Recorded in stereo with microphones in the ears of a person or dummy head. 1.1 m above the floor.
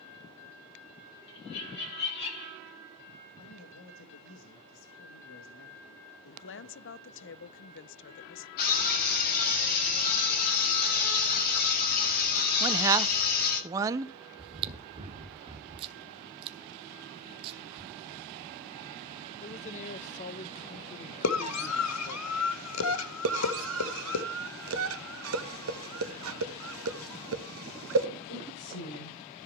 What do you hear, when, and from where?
1.3 s laughter: 60° left (ahead or behind), 7.5 m
3.4 s a man speaking: 75° left (ahead or behind), 1.8 m
6.3 s a woman speaking: 50° left (ahead or behind), 0.5 m
8.6 s a scream: 50° left (ahead or behind), 7 m
12.6 s a man speaking: 20° right (ahead or behind), 0.5 m
14.4 s chewing: 25° right (ahead or behind), 1.0 m
19.4 s a man speaking: 40° left (ahead or behind), 0.6 m
21.2 s a scream: 85° left, 1.6 m
23.2 s a scream: 70° right (ahead or behind), 1.7 m
28.3 s a woman speaking: 60° left (ahead or behind), 6 m